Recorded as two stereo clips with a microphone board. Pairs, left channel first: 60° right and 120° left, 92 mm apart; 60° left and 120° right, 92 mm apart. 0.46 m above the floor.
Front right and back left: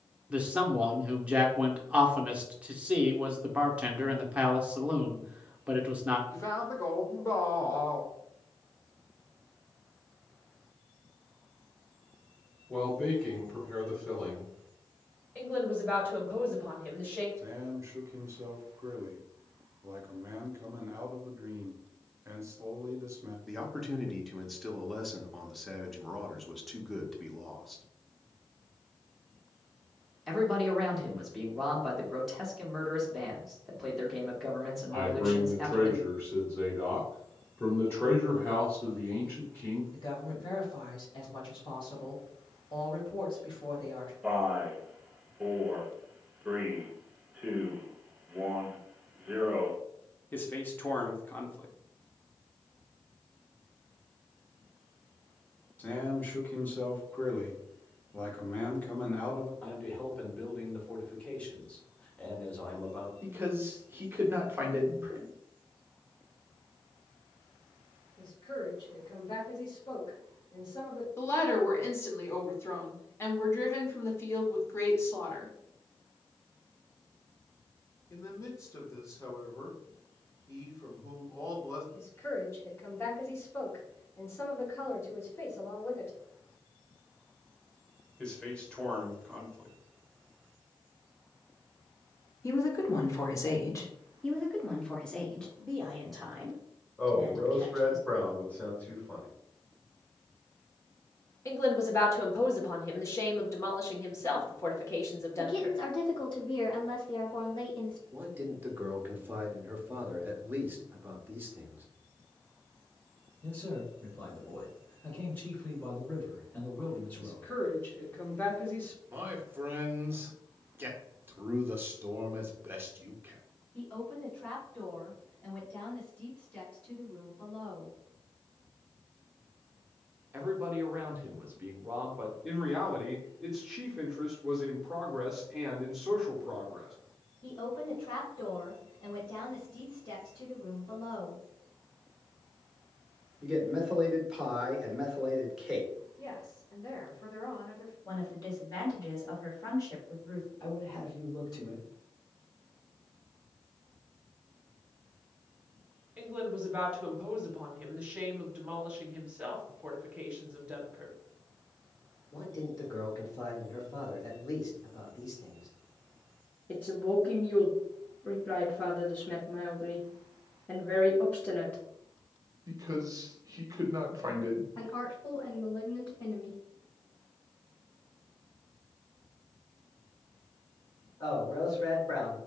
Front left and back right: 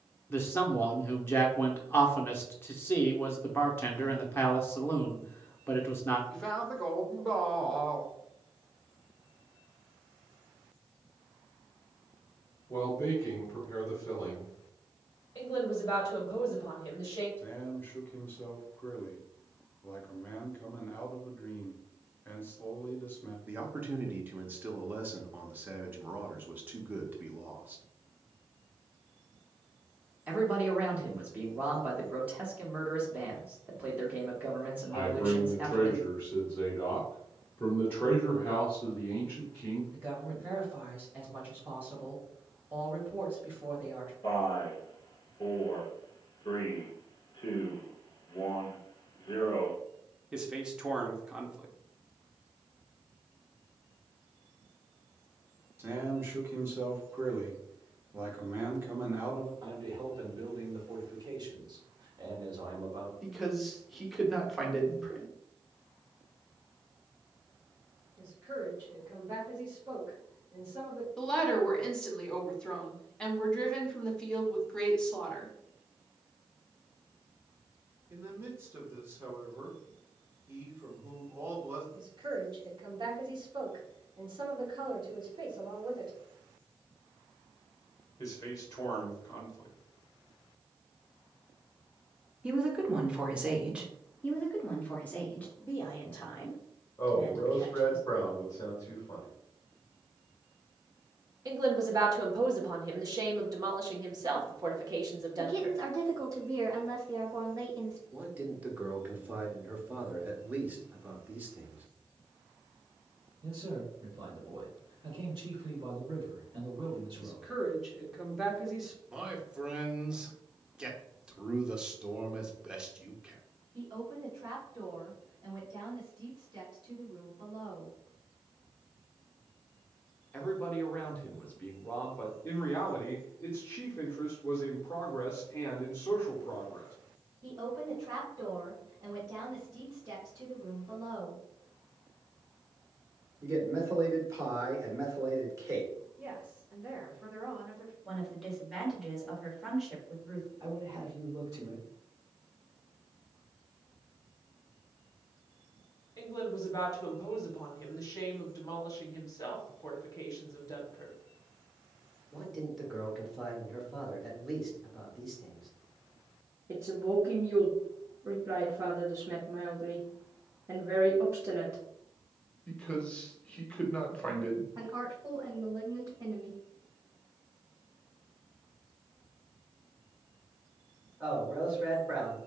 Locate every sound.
0.3 s a man speaking: 65° left, 0.7 m
6.3 s a man speaking: 20° right, 1.0 m
12.7 s a man speaking: 20° left, 1.6 m
15.3 s a woman speaking: 10° left, 1.9 m
17.4 s a man speaking: 105° left, 0.8 m
23.5 s a man speaking: 150° right, 0.7 m
30.3 s a man speaking: 150° right, 1.1 m
34.9 s a man speaking: straight ahead, 1.3 m
39.9 s a woman speaking: 55° right, 2 m
44.2 s a man speaking: 35° left, 1.6 m
50.3 s a man speaking: 55° right, 0.7 m
55.8 s a man speaking: 100° right, 1.0 m
59.6 s a man speaking: 135° right, 1.2 m
63.2 s a man speaking: 150° left, 0.9 m
68.2 s a woman speaking: 65° right, 1.8 m
71.2 s a woman speaking: 20° right, 1.0 m
78.1 s a man speaking: 75° right, 1.2 m
81.9 s a woman speaking: 115° right, 1.4 m
88.2 s a man speaking: 15° left, 1.5 m
92.4 s a woman speaking: 50° right, 0.9 m
94.2 s a woman speaking: 10° left, 0.8 m
95.6 s a woman speaking: 30° left, 1.0 m
97.0 s a man speaking: 10° left, 1.8 m
101.5 s a woman speaking: 100° right, 1.1 m
105.4 s a woman speaking: 70° right, 1.5 m
108.1 s a man speaking: 175° left, 0.9 m
113.4 s a man speaking: 120° right, 2 m
117.2 s a woman speaking: 40° right, 1.0 m
119.1 s a man speaking: 165° left, 0.8 m
123.7 s a woman speaking: 125° right, 2.0 m
130.3 s a man speaking: 95° left, 0.8 m
132.4 s a man speaking: 35° left, 0.9 m
137.4 s a woman speaking: 70° right, 2 m
143.4 s a man speaking: 160° right, 1.2 m
146.2 s a woman speaking: 55° right, 1.3 m
148.1 s a woman speaking: 30° right, 1.6 m
150.6 s a man speaking: 80° right, 1.7 m
156.2 s a woman speaking: 50° left, 1.1 m
162.3 s a man speaking: 30° right, 1.1 m
166.7 s a woman speaking: 110° right, 1.0 m
172.7 s a man speaking: 130° left, 0.8 m
174.8 s a woman speaking: 70° right, 2 m
181.2 s a man speaking: 55° right, 1.8 m